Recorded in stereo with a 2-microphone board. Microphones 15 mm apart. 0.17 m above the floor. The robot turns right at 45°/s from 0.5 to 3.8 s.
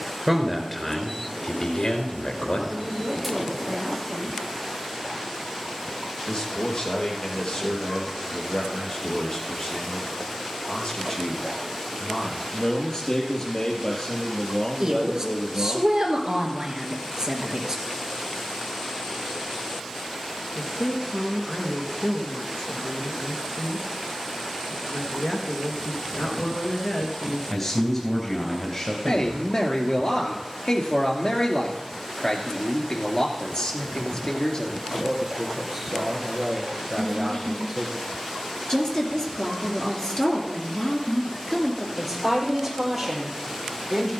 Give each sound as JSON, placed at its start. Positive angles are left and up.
{"t": 0.3, "sound": "a man speaking", "azimuth_deg": -10, "distance_m": 2.5}
{"t": 2.7, "sound": "a woman speaking", "azimuth_deg": 10, "distance_m": 8.0}
{"t": 6.3, "sound": "a man speaking", "side_deg": 65, "distance_m": 3.5}
{"t": 12.5, "sound": "a man speaking", "side_deg": 40, "distance_m": 5.0}
{"t": 14.8, "sound": "a woman speaking", "side_deg": -25, "distance_m": 2.5}
{"t": 20.6, "sound": "a woman speaking", "side_deg": 55, "distance_m": 2.5}
{"t": 27.5, "sound": "a man speaking", "side_deg": 25, "distance_m": 2.5}
{"t": 29.1, "sound": "a man speaking", "side_deg": 50, "distance_m": 2.5}
{"t": 34.9, "sound": "a man speaking", "side_deg": -5, "distance_m": 2.5}
{"t": 37.0, "sound": "a woman speaking", "side_deg": 45, "distance_m": 3.0}
{"t": 42.0, "sound": "a woman speaking", "side_deg": 5, "distance_m": 5.0}